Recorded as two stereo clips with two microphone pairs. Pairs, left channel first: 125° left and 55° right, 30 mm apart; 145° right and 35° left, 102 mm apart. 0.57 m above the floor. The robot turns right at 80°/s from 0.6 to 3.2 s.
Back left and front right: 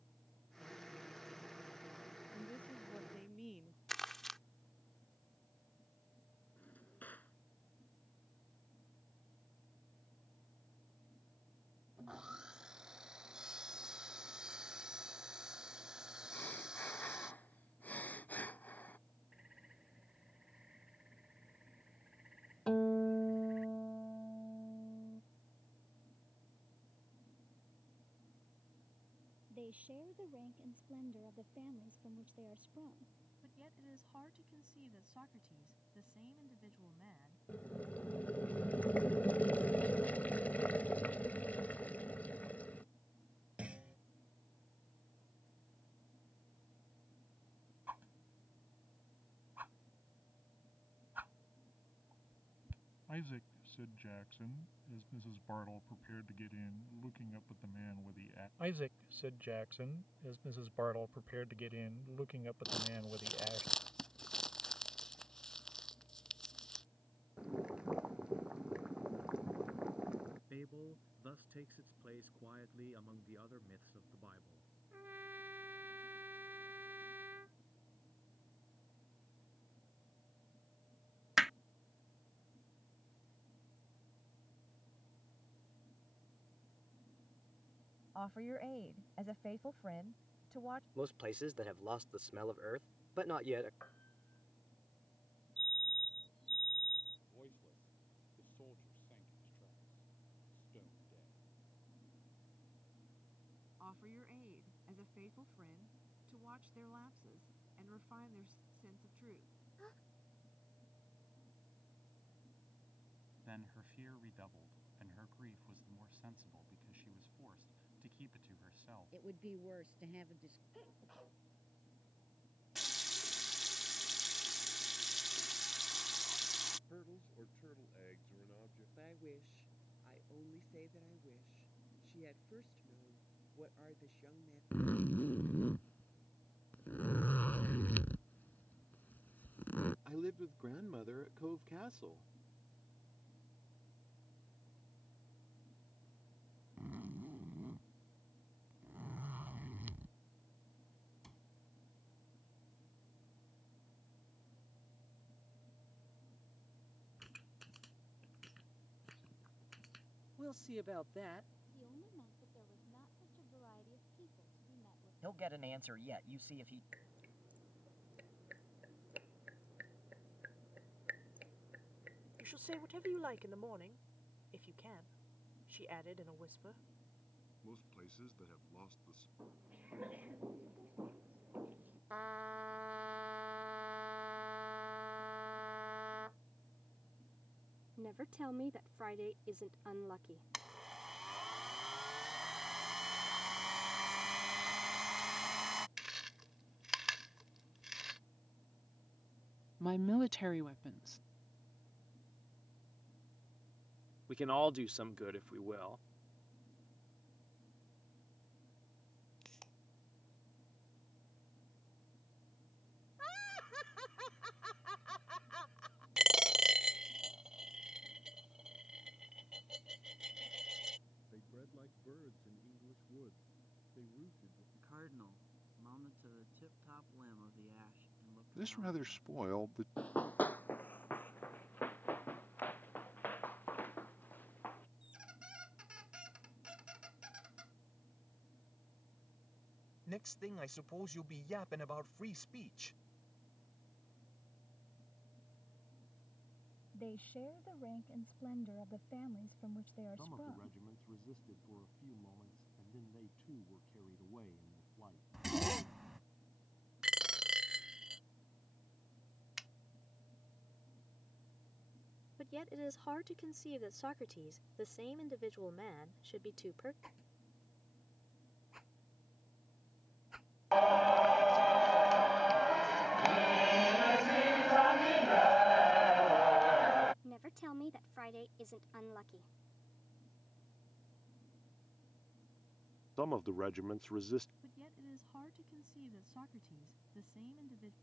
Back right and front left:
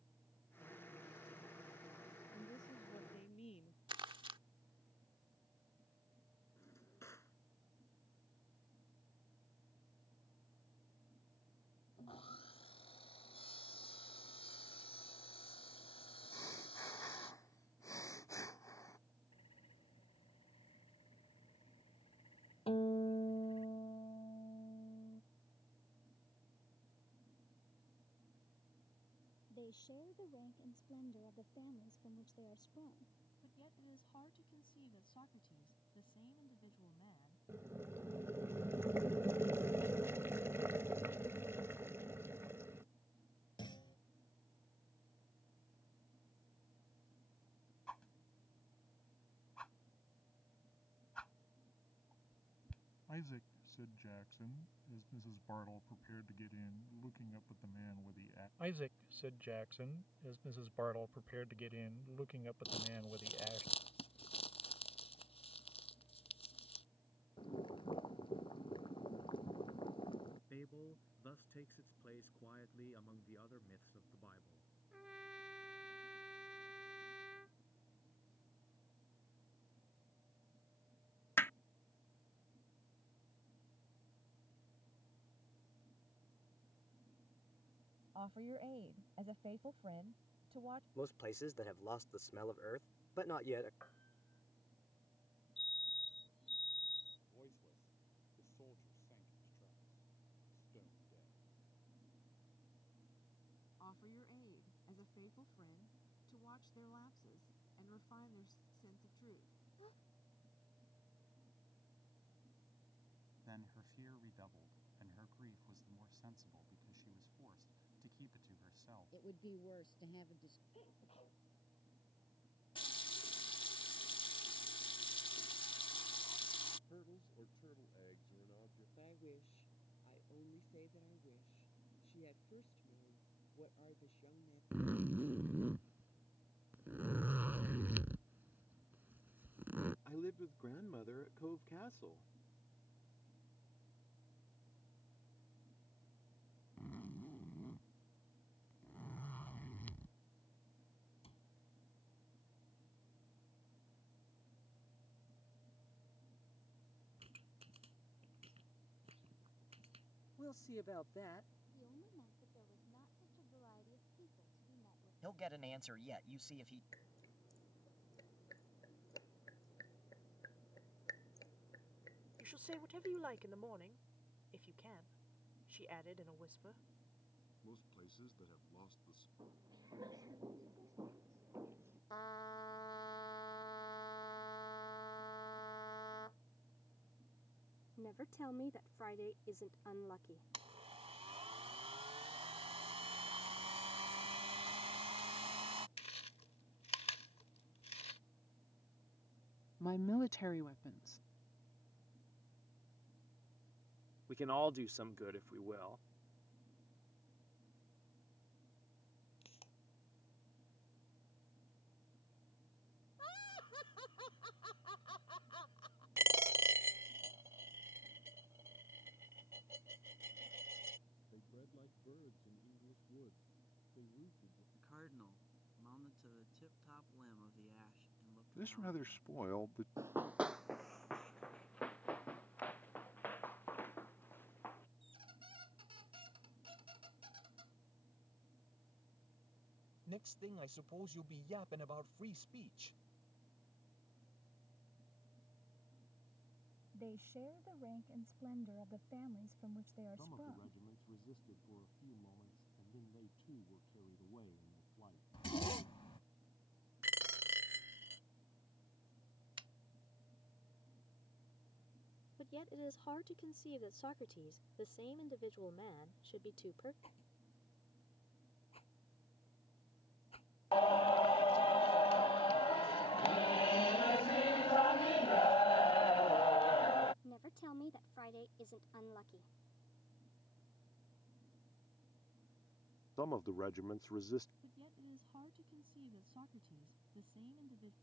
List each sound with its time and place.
2.3 s a woman speaking: 150° left; by 3.8 s 140° right
3.9 s crumpling: 50° left
6.6 s a drawer: 155° left
12.0 s sawing: 120° right
16.3 s breathing: 160° left
19.3 s a bird: 120° right
22.7 s a guitar: 165° right
29.5 s a woman speaking: 95° right
33.4 s a woman speaking: 110° right
37.5 s boiling: 100° left
43.6 s a clunk: 100° right
47.9 s a whoosh: 65° right
53.1 s a man speaking: 160° left
58.6 s a man speaking: 35° right
62.6 s crumpling: 160° right
67.4 s boiling: 110° right
70.5 s a man speaking: 75° right
74.9 s a trumpet: 45° right
81.4 s hammering: 115° right
88.2 s a woman speaking: 50° left
91.0 s a man speaking: 85° right
93.8 s a piano: 145° left
95.6 s a fire alarm: 160° right
97.3 s a man speaking: 155° left
103.8 s a woman speaking: 95° right
109.8 s a gasp: 165° right
113.5 s a man speaking: 15° right
119.1 s a woman speaking: 100° right
120.7 s a sneeze: 135° right
122.8 s a running tap: 135° right
126.9 s a man speaking: 175° left
129.0 s a woman speaking: 140° right
134.7 s a zipper: 110° left
140.1 s a man speaking: 85° right
146.8 s a zipper: 70° right
151.2 s a cupboard door: 150° right
157.2 s a pop: 40° left
160.4 s a man speaking: 115° right
161.7 s a woman speaking: 160° left
165.2 s a man speaking: 50° right
166.9 s dripping: 90° right
172.4 s a woman speaking: 40° right
177.6 s a man speaking: 175° right
179.4 s footsteps: 10° right; by 182.0 s 30° right
182.1 s a trumpet: 95° right
188.0 s a woman speaking: 90° right
190.5 s a blender: 25° left
196.0 s chewing: 130° right
199.8 s a woman speaking: 145° right
204.3 s a man speaking: 15° right
209.4 s a pop: 155° right
213.2 s laughter: 165° right
216.2 s a dropped coin: 5° right
221.3 s a man speaking: 160° right
224.7 s a man speaking: 50° right
228.6 s a man speaking: 110° right
230.0 s running footsteps: 90° left; by 234.9 s 145° left
235.0 s a squeak: 5° left
240.1 s a man speaking: 50° left
246.9 s a woman speaking: 100° left
250.2 s a man speaking: 175° right
255.3 s a zipper: 130° right
257.0 s a dropped coin: 10° right
259.6 s a finger snap: 25° left
262.4 s a woman speaking: 140° right
267.0 s a whoosh: 130° right
270.7 s singing: 140° right
277.2 s a woman speaking: 155° right
283.2 s a man speaking: 165° right
284.6 s a woman speaking: 10° left